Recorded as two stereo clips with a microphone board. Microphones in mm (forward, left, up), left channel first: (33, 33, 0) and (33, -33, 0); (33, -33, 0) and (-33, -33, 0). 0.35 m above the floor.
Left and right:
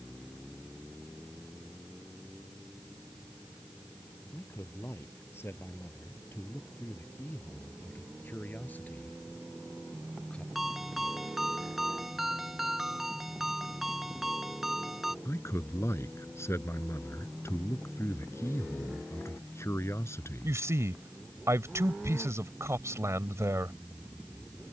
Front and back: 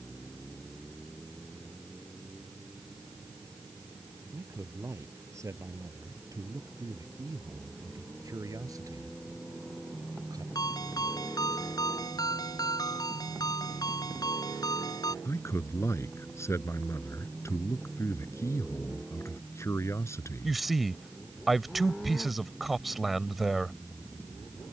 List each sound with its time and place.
4.3 s a man speaking: 140° left; by 10.4 s 165° left
10.6 s a ringtone: 5° right
15.2 s a man speaking: 45° left
20.4 s a man speaking: 90° right